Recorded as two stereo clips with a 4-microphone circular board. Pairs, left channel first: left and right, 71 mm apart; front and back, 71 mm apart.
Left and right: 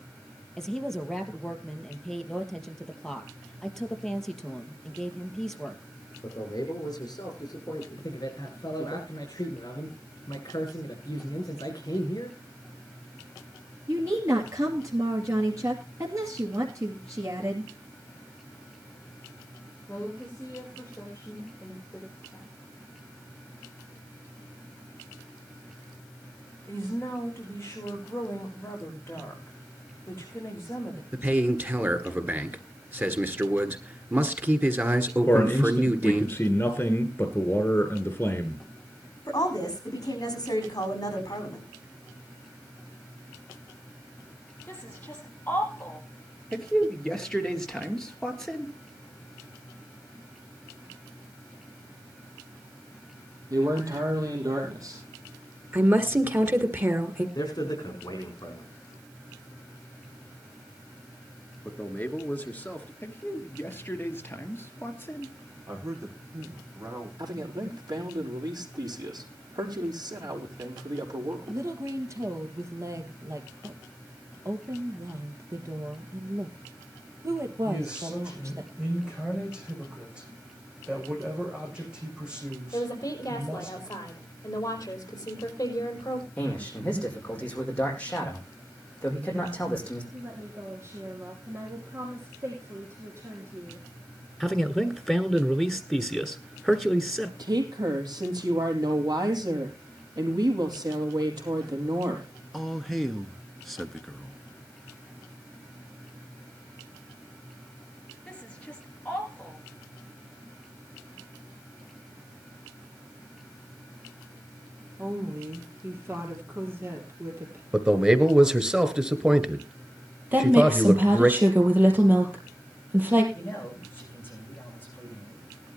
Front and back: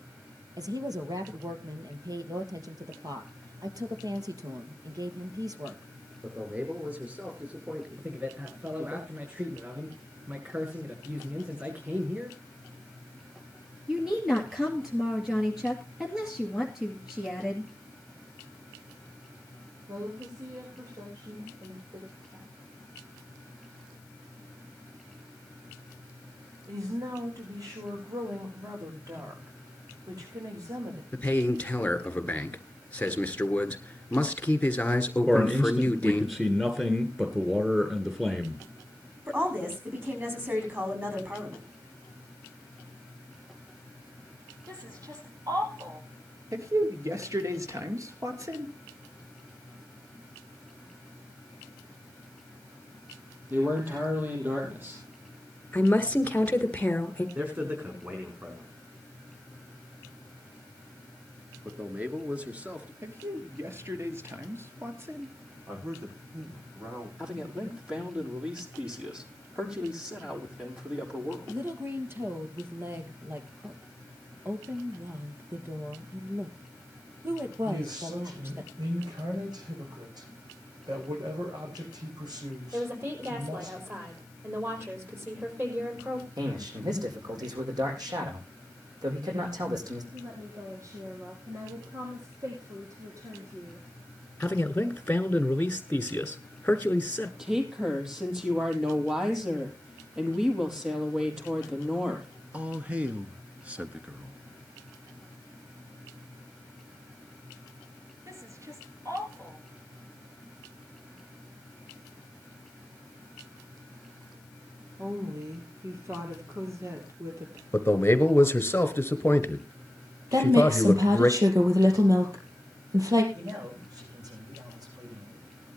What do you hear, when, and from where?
0.6 s a woman speaking: 175° left, 2 m
6.2 s a man speaking: 115° left, 5.5 m
8.0 s a man speaking: 120° left, 7.5 m
13.9 s a woman speaking: 100° right, 2 m
19.9 s a woman speaking: 160° left, 6 m
26.7 s a woman speaking: 145° left, 8.5 m
31.1 s a man speaking: 50° right, 1.4 m
35.3 s a man speaking: 95° left, 1.5 m
39.3 s a woman speaking: 120° left, 6 m
44.7 s a woman speaking: 150° left, 4.5 m
46.5 s a man speaking: 170° left, 2.5 m
53.5 s a man speaking: 120° right, 3.5 m
55.7 s a woman speaking: 50° right, 1.7 m
57.4 s a man speaking: 115° left, 5.5 m
61.6 s a man speaking: 135° left, 1.6 m
63.0 s a man speaking: 140° left, 2 m
65.7 s a man speaking: 135° right, 5.5 m
67.2 s a man speaking: 105° right, 4.5 m
71.5 s a woman speaking: 125° right, 2.5 m
77.7 s a man speaking: 165° right, 6.5 m
82.7 s a woman speaking: 125° left, 4.5 m
86.4 s a man speaking: 160° left, 5.5 m
90.1 s a woman speaking: 140° right, 4 m
94.4 s a man speaking: 5° right, 1.1 m
97.4 s a woman speaking: 100° right, 3.5 m
102.5 s a man speaking: straight behind, 1.1 m
108.3 s a woman speaking: 160° left, 2 m
115.0 s a woman speaking: 140° right, 3 m
117.7 s a man speaking: 15° right, 1.3 m
120.3 s a woman speaking: 150° right, 2.5 m
123.3 s a man speaking: 155° left, 8 m